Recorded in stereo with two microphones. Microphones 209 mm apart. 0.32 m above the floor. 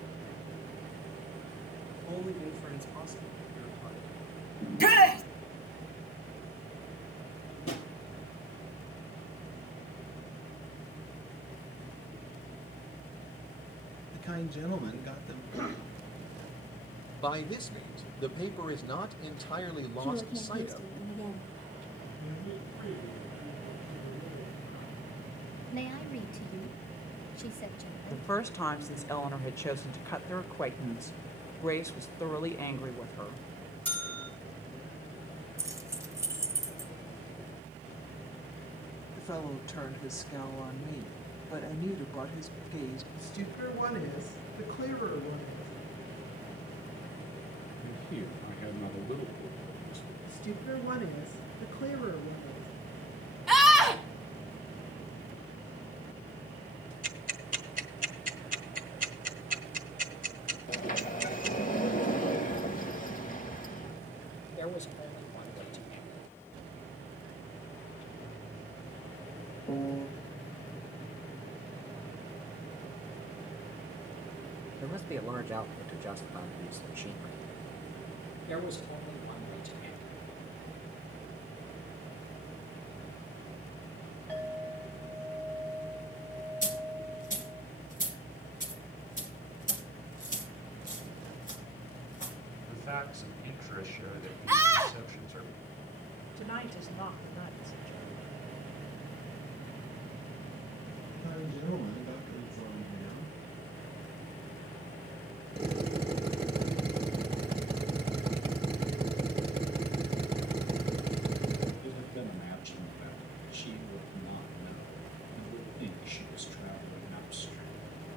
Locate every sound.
1.9 s a man speaking: 15° right (ahead or behind), 3.5 m; by 4.5 s centre (ahead or behind), 5.5 m
4.6 s a shout: 45° left (ahead or behind), 1.6 m
7.5 s a drawer: 85° left, 3 m
14.1 s a man speaking: 45° left (ahead or behind), 1.9 m
15.5 s a cough: 15° left (ahead or behind), 8 m
17.2 s a man speaking: 20° left (ahead or behind), 1.0 m
20.0 s a woman speaking: 10° left (ahead or behind), 4 m
22.2 s a man speaking: 75° left (ahead or behind), 9 m
25.7 s a woman speaking: 40° left (ahead or behind), 1.3 m
28.1 s a woman speaking: 15° left (ahead or behind), 0.9 m
33.9 s a bell: 10° left (ahead or behind), 8 m
35.6 s keys jangling: 15° right (ahead or behind), 0.8 m
39.2 s a woman speaking: 15° left (ahead or behind), 1.8 m
43.2 s a woman speaking: 60° left (ahead or behind), 3 m
47.8 s a man speaking: 45° left (ahead or behind), 2.5 m
50.3 s a woman speaking: 60° left (ahead or behind), 3 m
53.5 s a scream: centre (ahead or behind), 2.5 m
57.0 s ticking: 40° right (ahead or behind), 1.2 m
60.7 s a sliding door: 40° left (ahead or behind), 0.9 m
64.6 s a man speaking: 30° left (ahead or behind), 1.0 m
69.7 s a piano: 15° left (ahead or behind), 0.9 m
74.8 s a man speaking: 10° right (ahead or behind), 0.9 m
78.5 s a man speaking: 60° left (ahead or behind), 3 m
84.3 s a clink: 10° left (ahead or behind), 5.5 m
86.6 s a dropped coin: 35° left (ahead or behind), 2.5 m
92.7 s a man speaking: 15° right (ahead or behind), 3.5 m
94.5 s a scream: 10° right (ahead or behind), 0.8 m
96.4 s a woman speaking: 35° left (ahead or behind), 2.5 m
101.1 s a man speaking: 55° left (ahead or behind), 7.5 m
105.6 s a drill: 25° right (ahead or behind), 1.5 m
111.8 s a man speaking: 50° left (ahead or behind), 6.5 m